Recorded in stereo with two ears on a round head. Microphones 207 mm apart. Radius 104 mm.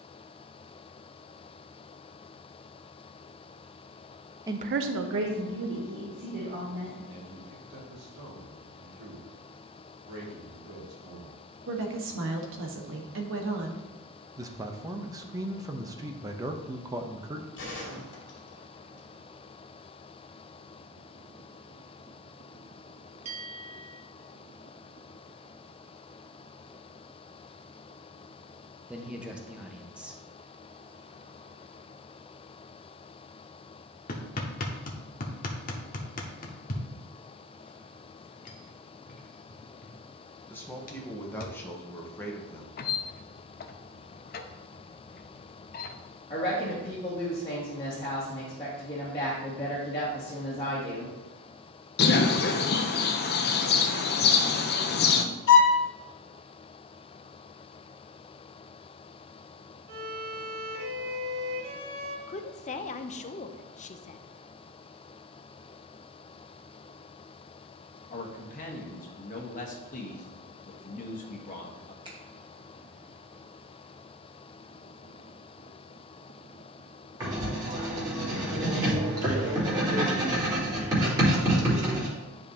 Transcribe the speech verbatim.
In personal grace and beauty, he exceeded all men. And he picked up a stone and threw it, breaking the goat's horn. Rebecca smiled pleasantly and went on. This platform is screened from the street by dark blue cotton curtains. Then he addressed the audience. The small people without shelter were afraid of them. I reckon if people lose things in this house and expect to get them back, they'd better get up as soon as I do. Couldn't say, I'm sure, she said. Our companions were no less pleased with the news we brought of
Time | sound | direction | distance
4.5 | a woman speaking | 15° right (ahead or behind) | 0.6 m
7.1 | a man speaking | 75° right (ahead or behind) | 3.5 m
11.7 | a woman speaking | 60° right (ahead or behind) | 1.2 m
14.4 | a man speaking | 15° right (ahead or behind) | 0.6 m
17.6 | a gunshot | 55° left (ahead or behind) | 2.5 m
23.2 | a bell | 30° right (ahead or behind) | 1.3 m
28.9 | a man speaking | 5° right (ahead or behind) | 0.9 m
34.1 | hammering | 40° left (ahead or behind) | 1.0 m
40.5 | a man speaking | 10° left (ahead or behind) | 1.0 m
42.8 | a squeak | 40° left (ahead or behind) | 0.6 m
46.3 | a woman speaking | 20° left (ahead or behind) | 1.6 m
52.0 | a bird | 45° left (ahead or behind) | 0.6 m
55.5 | a violin | 60° left (ahead or behind) | 1.3 m
59.9 | a violin | 60° right (ahead or behind) | 1.4 m
62.3 | a woman speaking | 30° left (ahead or behind) | 0.5 m
68.1 | a man speaking | 35° left (ahead or behind) | 1.2 m
72.0 | a finger snap | 20° right (ahead or behind) | 1.3 m
77.2 | writing | 20° right (ahead or behind) | 3 m